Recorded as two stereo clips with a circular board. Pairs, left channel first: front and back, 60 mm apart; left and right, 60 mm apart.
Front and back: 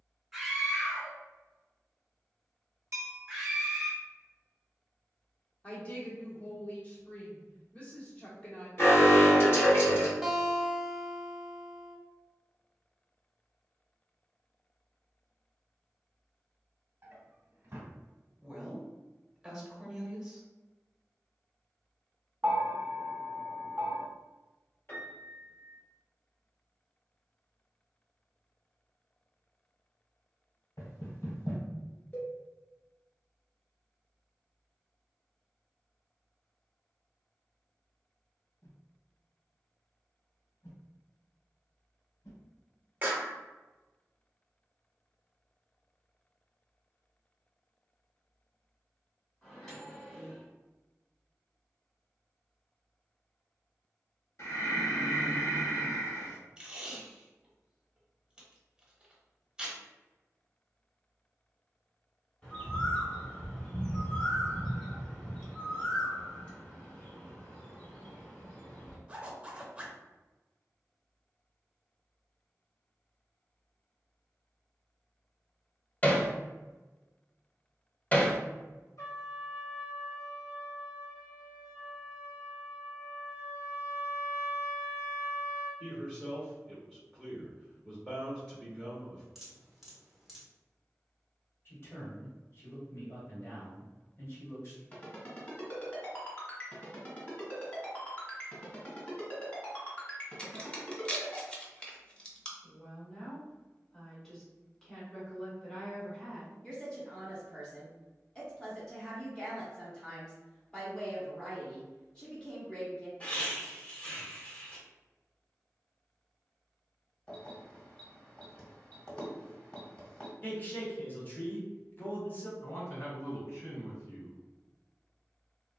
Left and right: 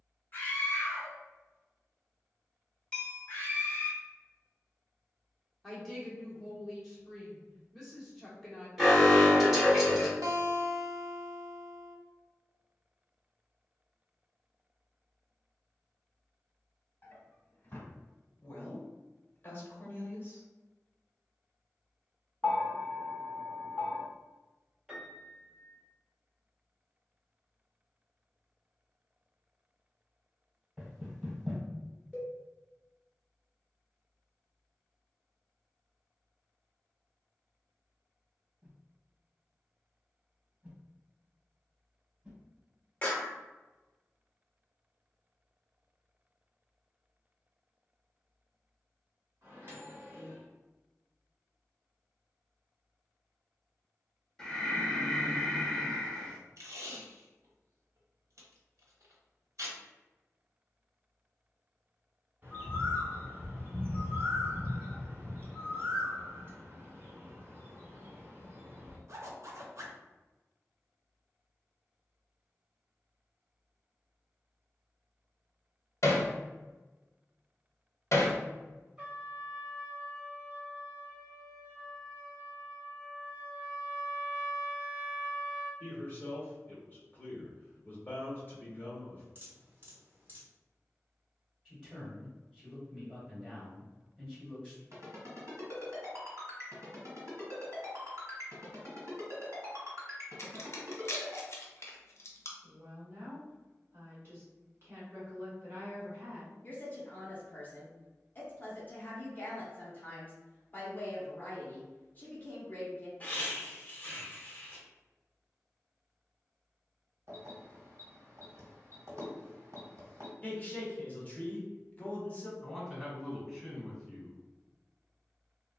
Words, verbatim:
I dig a new hole each spring. Missus Chuck and I detected. Well? Asked Cornelius. She herself, it was clear, was bound to become a... She turned, she looked me up and down, and she looked... Well, now, I just can't recollect that I ever had. You're such an honest person. It's pleasant to have you gallant sometimes. By way of variety, she became grave again. Shake, shake, hazel tree. Golden silk. I want to have a little chin with you.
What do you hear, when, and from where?
0.3 s a scream: 100° left, 1.0 m
2.9 s a bell: 160° left, 0.7 m
5.6 s a woman speaking: 5° right, 1.0 m
8.8 s an alarm: 10° right, 1.4 m
10.2 s a guitar: 100° right, 0.6 m
17.0 s a drawer: 145° left, 0.9 m
18.4 s a woman speaking: 110° left, 1.0 m
22.4 s a bell: 135° left, 0.5 m
24.9 s a piano: 20° right, 1.6 m
30.8 s knocking: 5° right, 1.4 m
32.1 s a cowbell: 35° right, 1.6 m
38.6 s a whoosh: 20° right, 0.7 m
43.0 s a clap: 145° left, 0.8 m
49.4 s a microwave: 75° right, 1.6 m
54.4 s breathing: 10° left, 0.8 m
56.6 s tape being pulled: 105° right, 0.9 m
62.4 s a bird: 50° right, 1.9 m
69.1 s a zipper: 110° right, 0.6 m
76.0 s hammering: 65° left, 0.6 m
79.0 s a trumpet: 20° right, 1.0 m
85.8 s a man speaking: 70° left, 1.5 m
89.3 s dripping: 95° right, 1.1 m
91.7 s a man speaking: 20° right, 1.6 m
94.9 s a ringtone: 60° right, 1.5 m
100.4 s a crack: 70° left, 0.7 m
102.6 s a woman speaking: 75° right, 1.7 m
106.6 s a woman speaking: 70° left, 1.2 m
113.2 s laughter: 55° left, 0.9 m
117.3 s keys jangling: 65° right, 1.5 m
120.4 s a man speaking: 40° left, 1.0 m
122.6 s a man speaking: 10° right, 1.6 m